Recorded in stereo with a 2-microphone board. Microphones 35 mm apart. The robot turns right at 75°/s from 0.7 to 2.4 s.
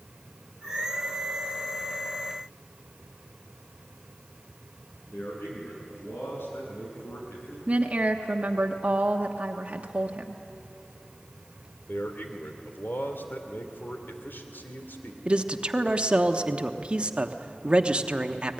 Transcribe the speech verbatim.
Then Eric remembered all that Ira had told him. They are ignorant of laws that make for efficiency in speech. It is to turn ourselves into a piece of registering apparatus.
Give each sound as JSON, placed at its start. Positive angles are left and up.
{"t": 5.1, "sound": "a man speaking", "side_deg": 85, "distance_m": 8.0}
{"t": 7.7, "sound": "a woman speaking", "side_deg": -40, "distance_m": 1.0}
{"t": 11.9, "sound": "a man speaking", "side_deg": 65, "distance_m": 2.5}
{"t": 15.2, "sound": "a man speaking", "side_deg": -30, "distance_m": 1.1}